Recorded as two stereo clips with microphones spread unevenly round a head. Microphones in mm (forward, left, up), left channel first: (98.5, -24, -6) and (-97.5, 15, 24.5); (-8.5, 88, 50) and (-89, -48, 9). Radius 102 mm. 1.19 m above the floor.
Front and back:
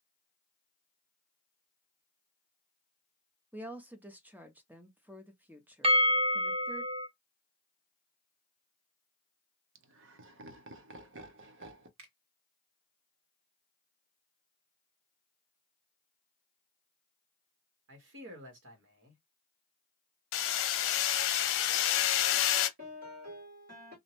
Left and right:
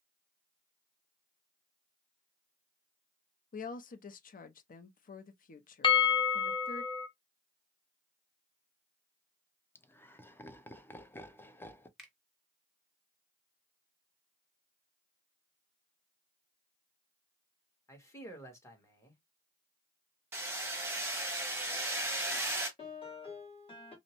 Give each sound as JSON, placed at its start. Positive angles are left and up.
{"t": 3.5, "sound": "a woman speaking", "azimuth_deg": 80, "distance_m": 0.5}
{"t": 5.8, "sound": "a bell", "azimuth_deg": 120, "distance_m": 0.6}
{"t": 9.8, "sound": "laughter", "azimuth_deg": 135, "distance_m": 0.6}
{"t": 12.0, "sound": "a finger snap", "azimuth_deg": 150, "distance_m": 1.6}
{"t": 17.9, "sound": "a man speaking", "azimuth_deg": 135, "distance_m": 1.2}
{"t": 20.3, "sound": "hammering", "azimuth_deg": -40, "distance_m": 0.5}
{"t": 22.8, "sound": "a piano", "azimuth_deg": 120, "distance_m": 1.4}